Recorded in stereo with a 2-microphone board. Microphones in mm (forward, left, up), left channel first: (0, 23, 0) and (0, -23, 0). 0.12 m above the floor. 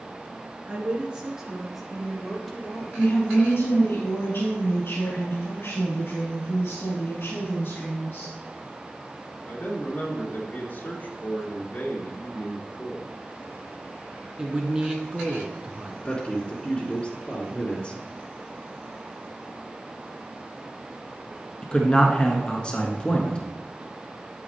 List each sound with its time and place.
0.7 s a woman speaking: 30° right (ahead or behind), 1.4 m; by 2.9 s 10° left (ahead or behind), 2 m
3.0 s a woman speaking: 65° left (ahead or behind), 3 m
9.5 s a man speaking: 50° left (ahead or behind), 2 m
14.4 s a man speaking: 20° right (ahead or behind), 1.2 m
16.1 s a man speaking: 25° left (ahead or behind), 1.6 m
21.6 s a man speaking: 25° left (ahead or behind), 1.1 m